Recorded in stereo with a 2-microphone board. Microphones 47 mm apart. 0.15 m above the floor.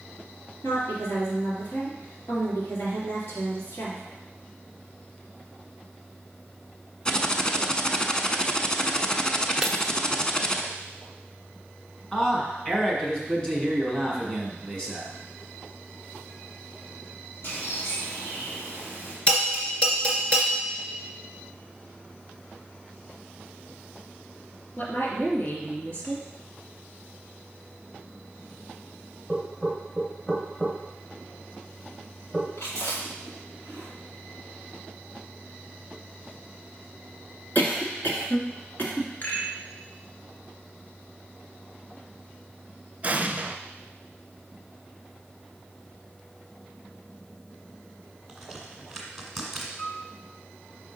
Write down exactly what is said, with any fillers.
Not because I was in love with her, only because I had left her in distress. Ah, Eric, it is good to hear your laugh again, they said. What might your name be, mister?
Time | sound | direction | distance
0.6 | a woman speaking | 65° left (ahead or behind) | 3.5 m
7.0 | typing on a keyboard | 20° left (ahead or behind) | 0.6 m
9.6 | breaking glass | 5° right (ahead or behind) | 0.9 m
12.1 | a man speaking | 15° left (ahead or behind) | 1.7 m
17.4 | a bird | 65° left (ahead or behind) | 3.5 m
19.3 | a bell | 20° left (ahead or behind) | 1.9 m
24.8 | a woman speaking | 45° left (ahead or behind) | 2 m
29.3 | knocking | 10° left (ahead or behind) | 1.7 m
32.6 | chewing | 75° left (ahead or behind) | 3.5 m
37.5 | a cough | 50° left (ahead or behind) | 1.8 m
39.2 | a rattle | 55° left (ahead or behind) | 1.7 m
43.0 | an explosion | 35° right (ahead or behind) | 0.6 m
48.3 | a crack | centre (ahead or behind) | 1.7 m
49.8 | a piano | 45° left (ahead or behind) | 1.8 m